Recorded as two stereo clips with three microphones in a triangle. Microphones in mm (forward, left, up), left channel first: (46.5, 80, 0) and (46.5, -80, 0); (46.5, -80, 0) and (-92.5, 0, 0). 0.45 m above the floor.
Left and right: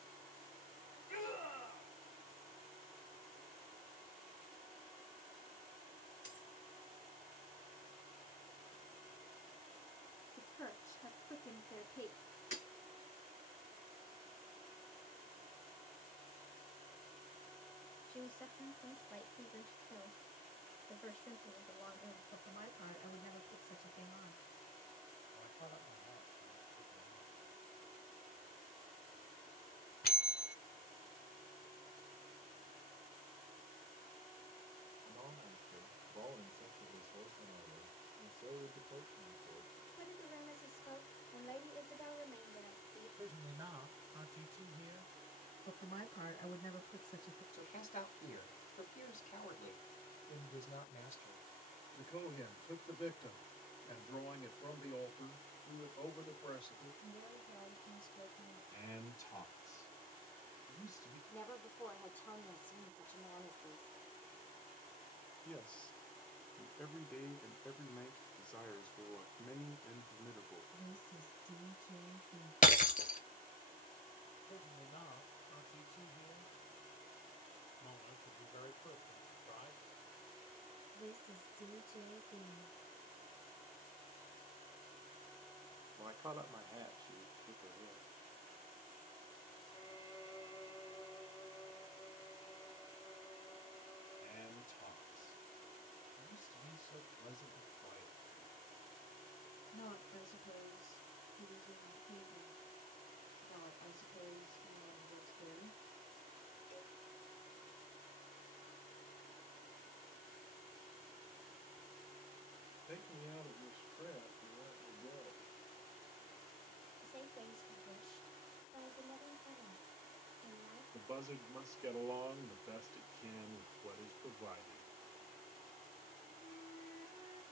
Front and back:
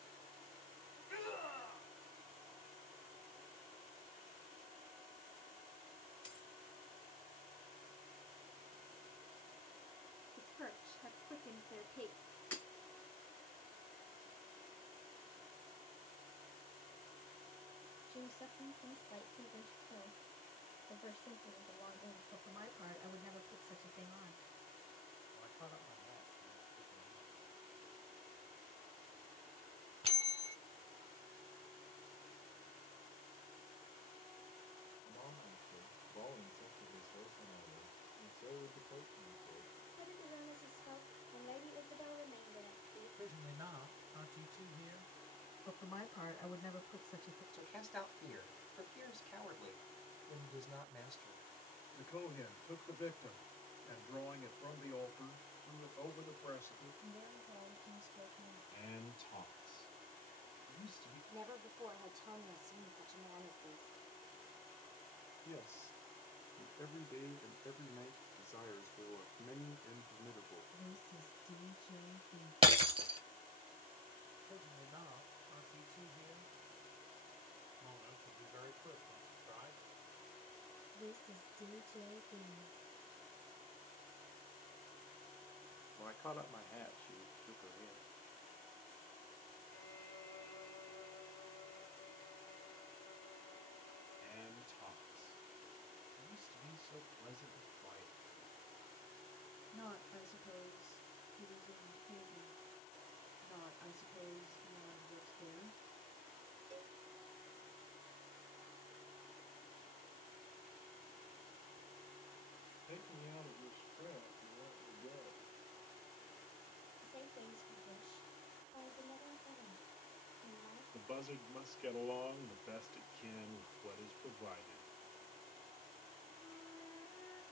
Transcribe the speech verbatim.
The perch had quickened their pace. Jim's suffering from slight seasoned kill. The first symptom was a long in. But for my part, I would never put such a thing on. Well, I caught up my hat. Mom actor, bawling simply his horse and idol, and so would the coachman report. What did the Ramesses spoke, and Lady Isabel remained in it? Certainly not. Aren't you two here? But for my part, I would never put such a thing. So cast out fear, for fear is cowardly when it is not mastered. The Kohen took the victim, and drawing it from the altar, threw it over the precipice. And there was all King spoken. And talks. It used to be. Never before had Tonya seen such a man as this. Yes, and every day and every night desires grow up many and formidable. This is D J B. Certainly not. Aren't you two here? Mona could be very pertinent, right? This is D J B. Well, I caught up my hat. She shook her head. And talks. It used to be so pleasant and quiet here. Not, I suppose, he resumed faintly. Not, I suppose, you wanted to work here? Take me out of this trap and let me go. The safe ways he wished by a benevolent government. In life, the buzzard must get along the best it can with what is provided.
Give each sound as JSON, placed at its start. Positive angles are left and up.
{"t": 1.1, "sound": "a scream", "azimuth_deg": 55, "distance_m": 2.5}
{"t": 6.2, "sound": "a dropped coin", "azimuth_deg": 30, "distance_m": 1.9}
{"t": 10.4, "sound": "a woman speaking", "azimuth_deg": 45, "distance_m": 0.9}
{"t": 12.5, "sound": "breaking glass", "azimuth_deg": 45, "distance_m": 3.0}
{"t": 18.1, "sound": "a woman speaking", "azimuth_deg": 10, "distance_m": 1.4}
{"t": 22.3, "sound": "a woman speaking", "azimuth_deg": 85, "distance_m": 1.9}
{"t": 25.3, "sound": "a man speaking", "azimuth_deg": 40, "distance_m": 3.0}
{"t": 30.0, "sound": "a bell", "azimuth_deg": 100, "distance_m": 0.7}
{"t": 35.0, "sound": "a man speaking", "azimuth_deg": -50, "distance_m": 1.1}
{"t": 39.8, "sound": "a woman speaking", "azimuth_deg": 20, "distance_m": 1.9}
{"t": 43.2, "sound": "a man speaking", "azimuth_deg": -150, "distance_m": 1.3}
{"t": 45.6, "sound": "a woman speaking", "azimuth_deg": 55, "distance_m": 3.5}
{"t": 47.5, "sound": "a man speaking", "azimuth_deg": 60, "distance_m": 2.0}
{"t": 51.9, "sound": "a man speaking", "azimuth_deg": 40, "distance_m": 1.8}
{"t": 57.0, "sound": "a woman speaking", "azimuth_deg": 75, "distance_m": 2.5}
{"t": 58.7, "sound": "a man speaking", "azimuth_deg": 25, "distance_m": 2.5}
{"t": 61.3, "sound": "a woman speaking", "azimuth_deg": 155, "distance_m": 0.7}
{"t": 65.5, "sound": "a man speaking", "azimuth_deg": 20, "distance_m": 0.9}
{"t": 70.7, "sound": "a woman speaking", "azimuth_deg": 60, "distance_m": 3.5}
{"t": 72.6, "sound": "breaking glass", "azimuth_deg": 105, "distance_m": 0.7}
{"t": 74.5, "sound": "a man speaking", "azimuth_deg": 95, "distance_m": 1.1}
{"t": 80.9, "sound": "a woman speaking", "azimuth_deg": 80, "distance_m": 2.0}
{"t": 86.0, "sound": "a man speaking", "azimuth_deg": -95, "distance_m": 0.7}
{"t": 89.7, "sound": "a violin", "azimuth_deg": 30, "distance_m": 0.6}
{"t": 94.2, "sound": "a man speaking", "azimuth_deg": 65, "distance_m": 2.5}
{"t": 99.7, "sound": "a woman speaking", "azimuth_deg": 65, "distance_m": 2.5}
{"t": 106.7, "sound": "a cowbell", "azimuth_deg": 50, "distance_m": 4.0}
{"t": 112.9, "sound": "a man speaking", "azimuth_deg": 30, "distance_m": 1.5}
{"t": 117.0, "sound": "a woman speaking", "azimuth_deg": 5, "distance_m": 1.9}
{"t": 120.9, "sound": "a man speaking", "azimuth_deg": -125, "distance_m": 1.1}
{"t": 126.4, "sound": "a flute", "azimuth_deg": 45, "distance_m": 4.0}